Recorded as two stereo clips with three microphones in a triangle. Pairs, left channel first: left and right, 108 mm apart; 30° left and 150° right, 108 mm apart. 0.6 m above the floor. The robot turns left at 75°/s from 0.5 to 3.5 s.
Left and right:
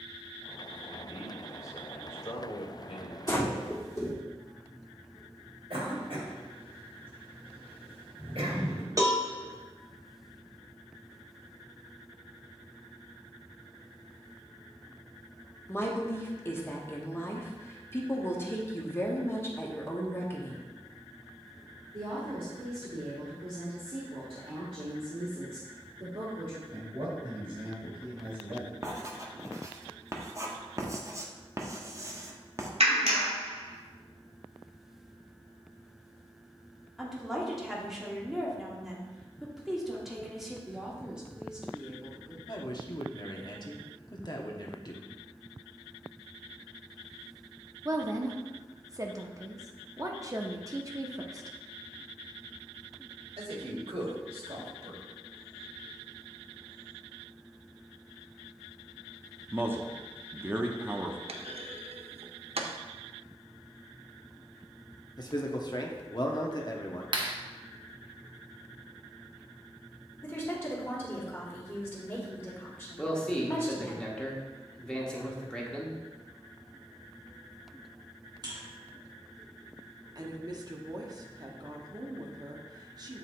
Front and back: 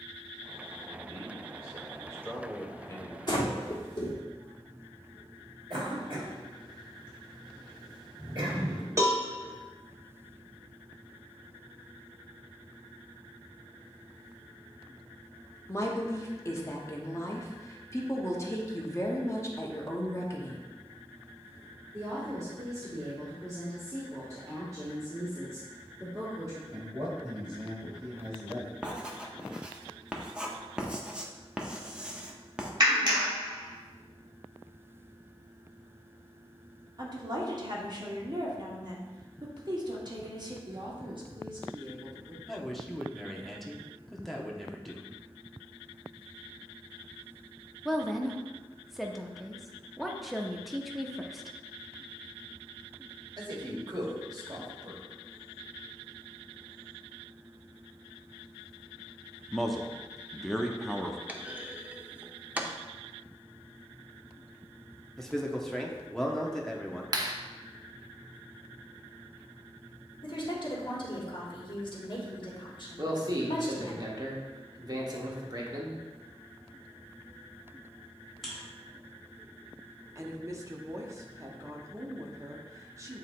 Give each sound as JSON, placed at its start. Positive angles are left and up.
{"t": 0.9, "sound": "a man speaking", "azimuth_deg": -120, "distance_m": 1.7}
{"t": 3.3, "sound": "breathing", "azimuth_deg": 60, "distance_m": 1.6}
{"t": 5.7, "sound": "a cough", "azimuth_deg": -115, "distance_m": 2.5}
{"t": 9.0, "sound": "a cowbell", "azimuth_deg": -115, "distance_m": 1.3}
{"t": 15.7, "sound": "a woman speaking", "azimuth_deg": 55, "distance_m": 0.9}
{"t": 21.9, "sound": "a woman speaking", "azimuth_deg": -100, "distance_m": 1.7}
{"t": 26.7, "sound": "a man speaking", "azimuth_deg": -120, "distance_m": 3.0}
{"t": 28.8, "sound": "writing", "azimuth_deg": -80, "distance_m": 0.7}
{"t": 32.8, "sound": "a clap", "azimuth_deg": -100, "distance_m": 2.0}
{"t": 37.0, "sound": "a woman speaking", "azimuth_deg": -175, "distance_m": 1.3}
{"t": 40.6, "sound": "a woman speaking", "azimuth_deg": -170, "distance_m": 1.3}
{"t": 42.5, "sound": "a man speaking", "azimuth_deg": 120, "distance_m": 0.8}
{"t": 47.9, "sound": "a woman speaking", "azimuth_deg": -60, "distance_m": 0.7}
{"t": 53.4, "sound": "a man speaking", "azimuth_deg": -105, "distance_m": 1.7}
{"t": 59.5, "sound": "a man speaking", "azimuth_deg": -60, "distance_m": 0.5}
{"t": 61.3, "sound": "a clunk", "azimuth_deg": -75, "distance_m": 0.5}
{"t": 65.2, "sound": "a man speaking", "azimuth_deg": 115, "distance_m": 0.8}
{"t": 67.1, "sound": "a clap", "azimuth_deg": -110, "distance_m": 0.7}
{"t": 70.2, "sound": "a woman speaking", "azimuth_deg": 30, "distance_m": 1.5}
{"t": 73.0, "sound": "a man speaking", "azimuth_deg": 170, "distance_m": 1.2}
{"t": 78.4, "sound": "a buzzer", "azimuth_deg": -60, "distance_m": 1.4}
{"t": 80.2, "sound": "a woman speaking", "azimuth_deg": -110, "distance_m": 0.8}